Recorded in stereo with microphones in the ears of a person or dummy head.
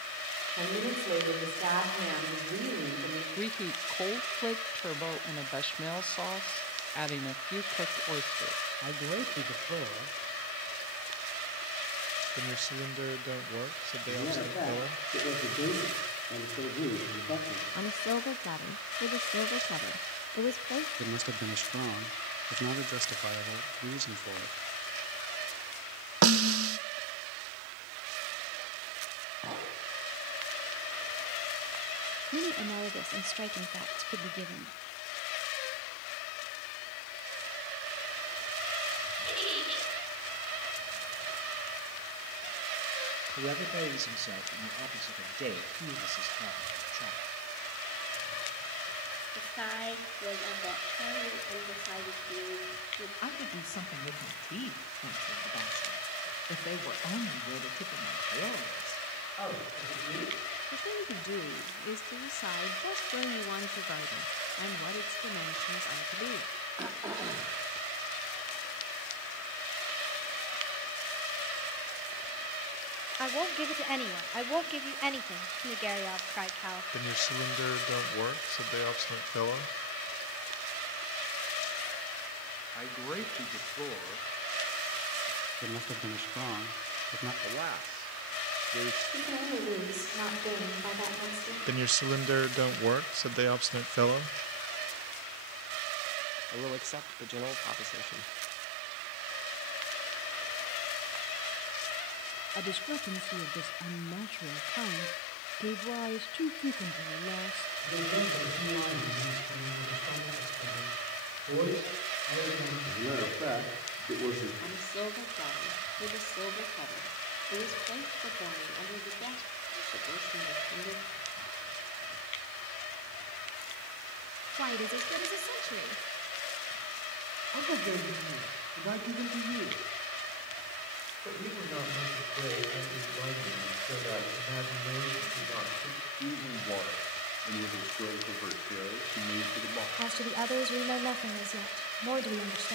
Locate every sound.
0.6 s a woman speaking: 30° right (ahead or behind), 6.5 m; by 3.3 s 60° right (ahead or behind), 5.5 m
3.4 s a woman speaking: centre (ahead or behind), 0.7 m
8.8 s a man speaking: 40° right (ahead or behind), 1.1 m
12.3 s a man speaking: 45° right (ahead or behind), 0.8 m
14.1 s a man speaking: 35° left (ahead or behind), 3.5 m
17.8 s a woman speaking: 70° left (ahead or behind), 0.6 m
21.0 s a man speaking: 75° right (ahead or behind), 0.9 m
26.2 s a snare drum: 90° right, 0.7 m
29.4 s a clink: 30° right (ahead or behind), 7 m
32.3 s a woman speaking: 45° right (ahead or behind), 0.7 m
39.2 s a giggle: 10° right (ahead or behind), 9.5 m
43.4 s a man speaking: 45° right (ahead or behind), 2 m
49.4 s a woman speaking: centre (ahead or behind), 4 m
53.2 s a woman speaking: 40° left (ahead or behind), 1.7 m
59.4 s a man speaking: 10° left (ahead or behind), 9.5 m
60.7 s a woman speaking: 65° left (ahead or behind), 0.9 m
66.8 s throat clearing: 25° right (ahead or behind), 2 m
73.2 s a woman speaking: 5° right (ahead or behind), 1.0 m
76.9 s a man speaking: 70° left (ahead or behind), 0.9 m
82.8 s a man speaking: 10° left (ahead or behind), 2.0 m
85.6 s a man speaking: 10° right (ahead or behind), 1.1 m
87.4 s a man speaking: 45° right (ahead or behind), 0.7 m
89.1 s a woman speaking: 25° right (ahead or behind), 6.5 m
91.7 s a man speaking: 70° right (ahead or behind), 0.5 m
96.5 s a man speaking: 35° right (ahead or behind), 0.5 m
102.5 s a woman speaking: 25° left (ahead or behind), 0.5 m
107.8 s a man speaking: 90° right, 9 m
112.9 s a man speaking: 15° right (ahead or behind), 5.5 m
114.6 s a woman speaking: 25° left (ahead or behind), 3 m
124.6 s a woman speaking: 65° right (ahead or behind), 1.8 m
127.5 s a man speaking: 60° right (ahead or behind), 3.5 m
131.2 s a woman speaking: 10° right (ahead or behind), 7.5 m
136.2 s a man speaking: 25° left (ahead or behind), 3 m
140.0 s a woman speaking: 25° right (ahead or behind), 1.9 m